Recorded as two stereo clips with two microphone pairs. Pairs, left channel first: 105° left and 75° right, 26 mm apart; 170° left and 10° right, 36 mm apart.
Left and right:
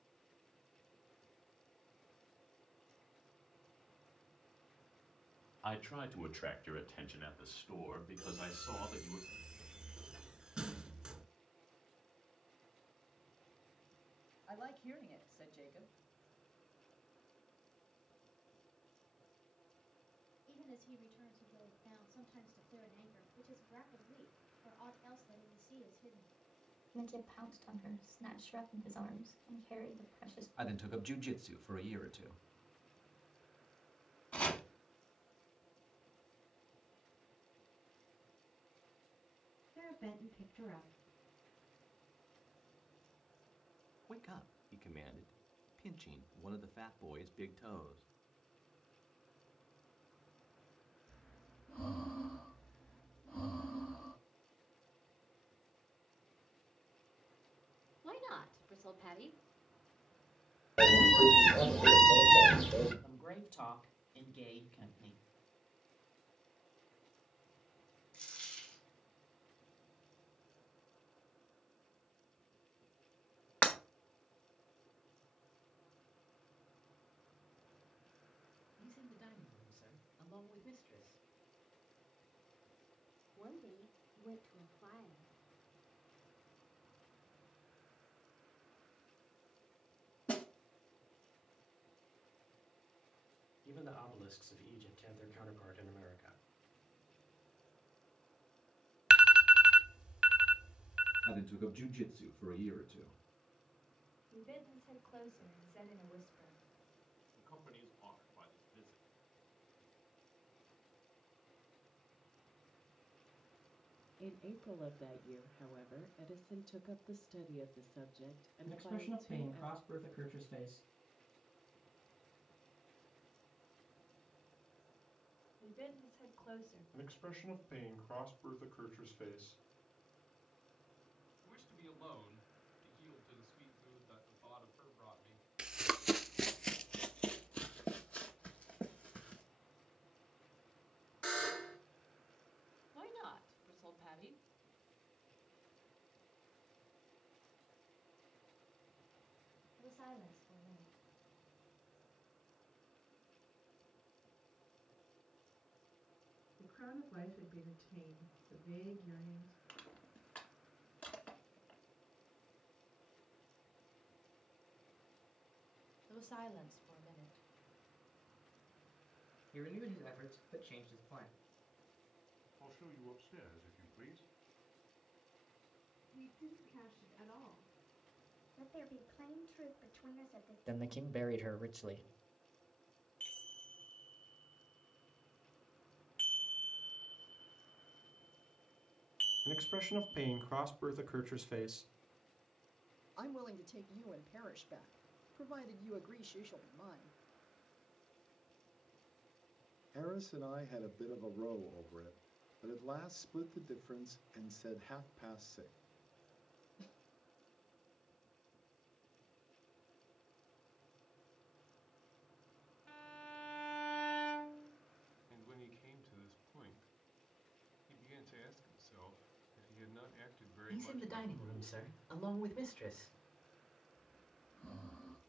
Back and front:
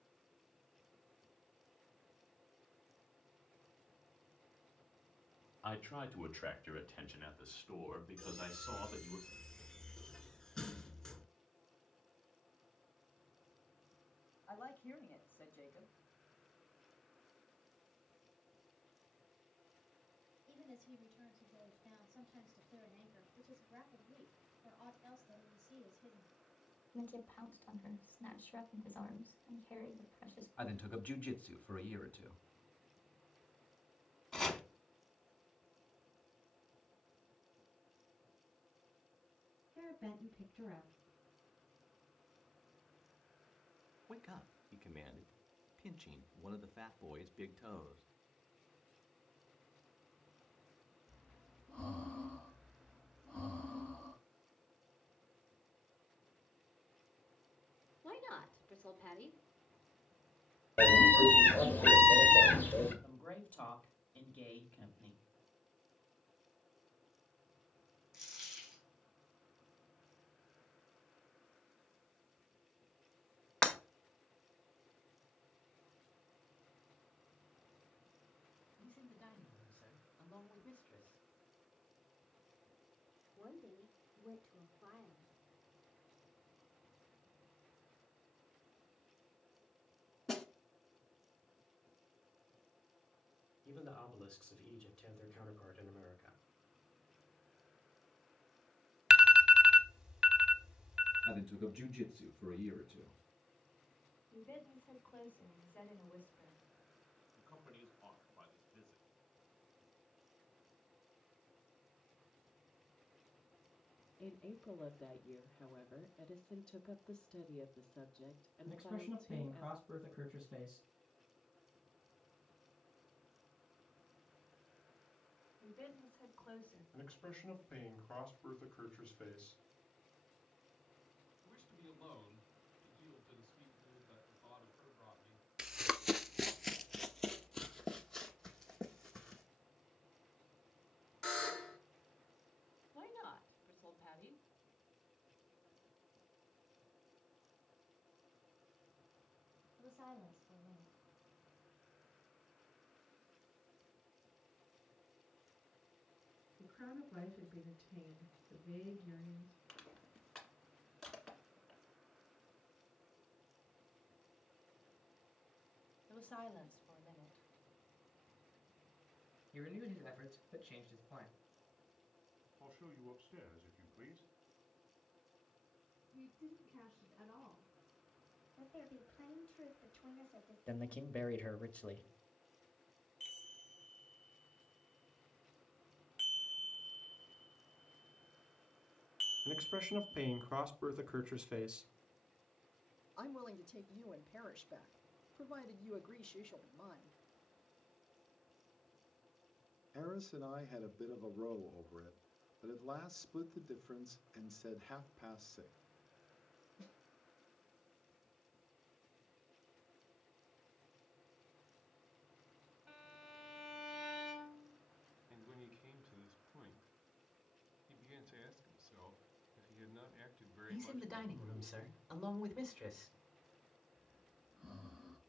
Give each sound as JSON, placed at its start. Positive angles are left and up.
{"t": 5.6, "sound": "a man speaking", "azimuth_deg": 130, "distance_m": 2.5}
{"t": 8.2, "sound": "a squeak", "azimuth_deg": -115, "distance_m": 0.6}
{"t": 14.5, "sound": "a woman speaking", "azimuth_deg": 160, "distance_m": 2.0}
{"t": 20.5, "sound": "a woman speaking", "azimuth_deg": 85, "distance_m": 3.5}
{"t": 26.9, "sound": "a woman speaking", "azimuth_deg": 140, "distance_m": 2.0}
{"t": 30.6, "sound": "a man speaking", "azimuth_deg": -175, "distance_m": 1.3}
{"t": 34.3, "sound": "chopping", "azimuth_deg": 90, "distance_m": 1.0}
{"t": 39.8, "sound": "a woman speaking", "azimuth_deg": 80, "distance_m": 5.5}
{"t": 44.1, "sound": "a man speaking", "azimuth_deg": 50, "distance_m": 0.7}
{"t": 51.1, "sound": "breathing", "azimuth_deg": 100, "distance_m": 3.0}
{"t": 58.0, "sound": "a woman speaking", "azimuth_deg": 130, "distance_m": 1.8}
{"t": 60.8, "sound": "a scream", "azimuth_deg": 160, "distance_m": 1.7}
{"t": 63.0, "sound": "a woman speaking", "azimuth_deg": 130, "distance_m": 2.5}
{"t": 68.1, "sound": "a dropped coin", "azimuth_deg": 75, "distance_m": 3.5}
{"t": 73.6, "sound": "breaking glass", "azimuth_deg": 105, "distance_m": 1.2}
{"t": 78.8, "sound": "a man speaking", "azimuth_deg": 120, "distance_m": 1.9}
{"t": 83.4, "sound": "a woman speaking", "azimuth_deg": 85, "distance_m": 1.4}
{"t": 90.3, "sound": "a snare drum", "azimuth_deg": 90, "distance_m": 1.1}
{"t": 93.7, "sound": "a man speaking", "azimuth_deg": 95, "distance_m": 2.5}
{"t": 99.1, "sound": "an alarm", "azimuth_deg": -60, "distance_m": 0.9}
{"t": 101.2, "sound": "a man speaking", "azimuth_deg": 65, "distance_m": 5.0}
{"t": 104.3, "sound": "a woman speaking", "azimuth_deg": 155, "distance_m": 2.5}
{"t": 107.4, "sound": "a man speaking", "azimuth_deg": 85, "distance_m": 3.0}
{"t": 114.2, "sound": "a woman speaking", "azimuth_deg": 140, "distance_m": 0.8}
{"t": 118.7, "sound": "a man speaking", "azimuth_deg": 60, "distance_m": 4.0}
{"t": 125.6, "sound": "a woman speaking", "azimuth_deg": 110, "distance_m": 3.5}
{"t": 126.9, "sound": "a man speaking", "azimuth_deg": 100, "distance_m": 2.5}
{"t": 131.4, "sound": "a man speaking", "azimuth_deg": 105, "distance_m": 4.0}
{"t": 135.6, "sound": "running footsteps", "azimuth_deg": -55, "distance_m": 0.6}
{"t": 141.2, "sound": "a buzzer", "azimuth_deg": 90, "distance_m": 4.5}
{"t": 142.9, "sound": "a woman speaking", "azimuth_deg": 180, "distance_m": 1.3}
{"t": 149.8, "sound": "a woman speaking", "azimuth_deg": 75, "distance_m": 2.5}
{"t": 156.6, "sound": "a woman speaking", "azimuth_deg": 90, "distance_m": 6.0}
{"t": 159.7, "sound": "crushing", "azimuth_deg": 95, "distance_m": 1.8}
{"t": 166.1, "sound": "a woman speaking", "azimuth_deg": 125, "distance_m": 1.7}
{"t": 169.5, "sound": "a man speaking", "azimuth_deg": 80, "distance_m": 4.0}
{"t": 172.6, "sound": "a man speaking", "azimuth_deg": 45, "distance_m": 1.3}
{"t": 176.1, "sound": "a woman speaking", "azimuth_deg": 85, "distance_m": 3.5}
{"t": 178.6, "sound": "a woman speaking", "azimuth_deg": 110, "distance_m": 3.0}
{"t": 180.7, "sound": "a man speaking", "azimuth_deg": -160, "distance_m": 0.9}
{"t": 183.2, "sound": "a chime", "azimuth_deg": 75, "distance_m": 2.5}
{"t": 189.4, "sound": "a man speaking", "azimuth_deg": -30, "distance_m": 1.0}
{"t": 193.2, "sound": "a woman speaking", "azimuth_deg": 150, "distance_m": 0.7}
{"t": 199.9, "sound": "a man speaking", "azimuth_deg": 90, "distance_m": 0.7}
{"t": 206.8, "sound": "a snare drum", "azimuth_deg": 70, "distance_m": 4.5}
{"t": 212.9, "sound": "a violin", "azimuth_deg": 75, "distance_m": 1.5}
{"t": 215.3, "sound": "a man speaking", "azimuth_deg": 50, "distance_m": 1.3}
{"t": 220.7, "sound": "a man speaking", "azimuth_deg": 80, "distance_m": 2.5}
{"t": 223.9, "sound": "breathing", "azimuth_deg": 70, "distance_m": 5.5}